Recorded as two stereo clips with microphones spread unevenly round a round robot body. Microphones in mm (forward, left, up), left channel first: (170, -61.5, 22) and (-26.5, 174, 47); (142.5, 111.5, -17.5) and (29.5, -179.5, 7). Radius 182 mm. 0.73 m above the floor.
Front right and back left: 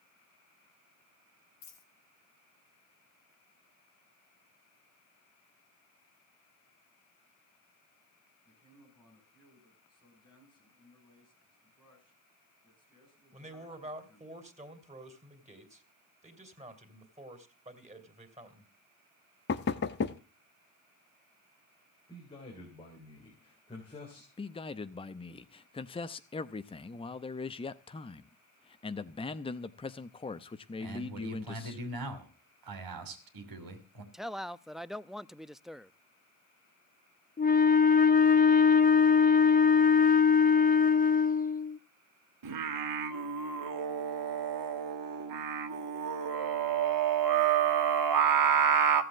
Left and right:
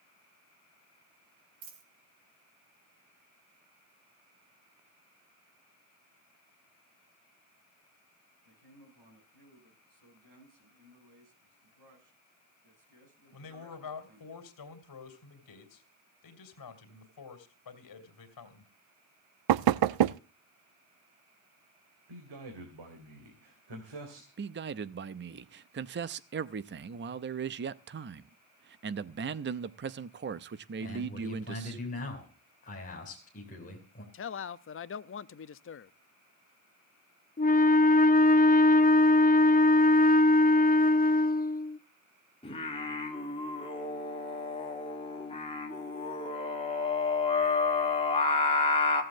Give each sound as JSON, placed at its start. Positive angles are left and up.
{"t": 1.6, "sound": "a dropped coin", "azimuth_deg": -100, "distance_m": 3.0}
{"t": 8.4, "sound": "a man speaking", "azimuth_deg": -140, "distance_m": 7.0}
{"t": 13.3, "sound": "a man speaking", "azimuth_deg": 60, "distance_m": 3.0}
{"t": 19.5, "sound": "knocking", "azimuth_deg": -110, "distance_m": 0.5}
{"t": 22.1, "sound": "a man speaking", "azimuth_deg": -125, "distance_m": 2.5}
{"t": 24.4, "sound": "a man speaking", "azimuth_deg": -95, "distance_m": 0.6}
{"t": 30.8, "sound": "a man speaking", "azimuth_deg": 135, "distance_m": 3.0}
{"t": 34.1, "sound": "a man speaking", "azimuth_deg": 40, "distance_m": 0.6}
{"t": 37.4, "sound": "a flute", "azimuth_deg": 10, "distance_m": 0.9}
{"t": 42.4, "sound": "singing", "azimuth_deg": 140, "distance_m": 1.3}